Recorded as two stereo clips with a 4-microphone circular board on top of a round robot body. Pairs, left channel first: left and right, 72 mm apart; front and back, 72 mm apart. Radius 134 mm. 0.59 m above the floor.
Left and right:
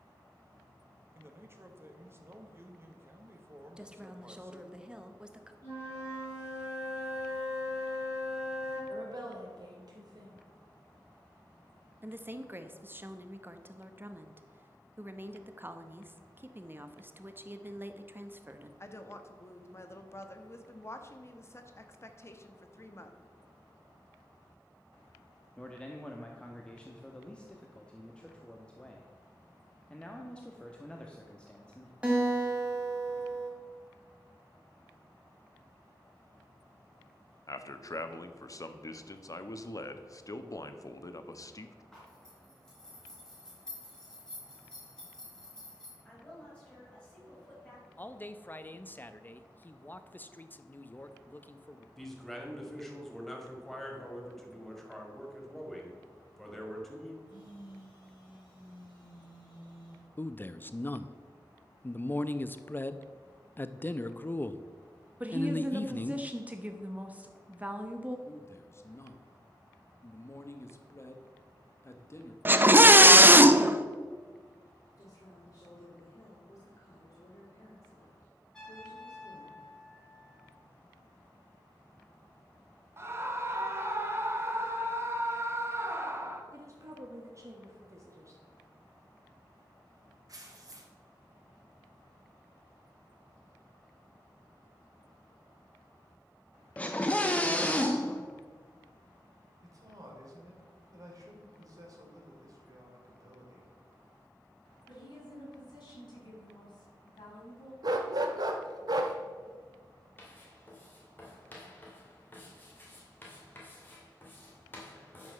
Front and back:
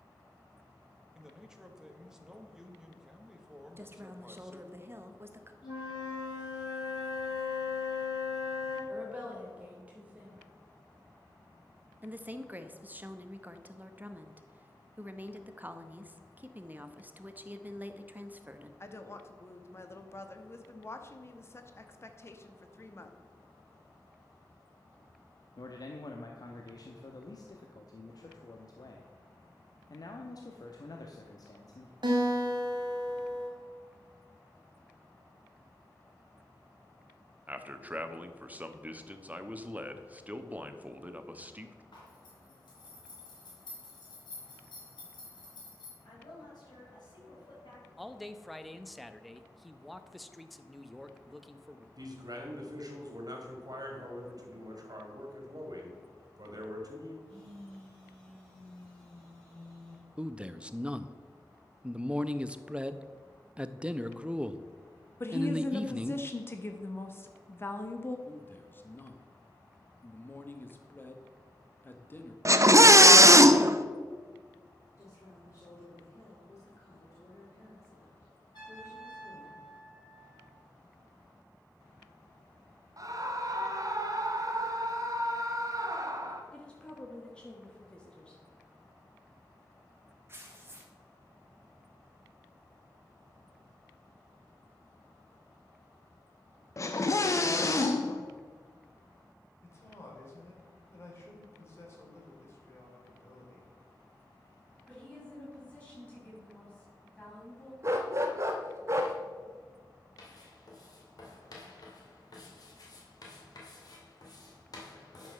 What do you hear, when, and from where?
1.1 s a man speaking: 105° right, 1.4 m
3.8 s a woman speaking: 160° right, 1.2 m
5.6 s a flute: 30° left, 4.5 m
8.9 s a woman speaking: 110° right, 3 m
12.0 s a woman speaking: 130° right, 0.9 m
18.8 s a woman speaking: 45° left, 1.2 m
25.6 s a man speaking: 15° left, 1.0 m
32.0 s a guitar: 165° right, 2.0 m
37.5 s a man speaking: 115° left, 1.0 m
41.9 s a zipper: 5° left, 3 m
46.0 s a woman speaking: 20° left, 5 m
48.0 s a man speaking: 90° left, 0.8 m
52.0 s a man speaking: 175° left, 2.5 m
57.2 s a phone buzzing: 70° left, 4.5 m
60.2 s a man speaking: 120° left, 0.6 m
65.2 s a woman speaking: 30° right, 1.1 m
68.3 s a man speaking: 50° left, 1.0 m
72.5 s a scream: 145° right, 0.8 m
75.0 s a woman speaking: 45° left, 2.5 m
78.5 s a trumpet: 10° left, 5.5 m
83.0 s a scream: 145° right, 1.6 m
86.5 s a woman speaking: 70° right, 1.5 m
90.3 s tearing paper: 125° right, 1.9 m
96.8 s a scream: 25° left, 0.8 m
99.6 s a man speaking: 50° right, 3 m
104.9 s a woman speaking: 65° left, 5 m
107.8 s a dog barking: 125° right, 0.7 m
110.2 s writing: 25° left, 2.5 m